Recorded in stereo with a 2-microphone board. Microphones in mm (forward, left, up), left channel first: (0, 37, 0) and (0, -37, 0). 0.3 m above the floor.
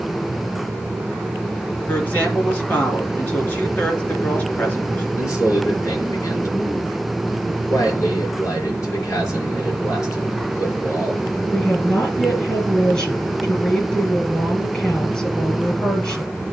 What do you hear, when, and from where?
1.9 s a woman speaking: 25° left (ahead or behind), 3.5 m
5.2 s a man speaking: 45° left (ahead or behind), 5 m
11.5 s a woman speaking: 15° left (ahead or behind), 4.5 m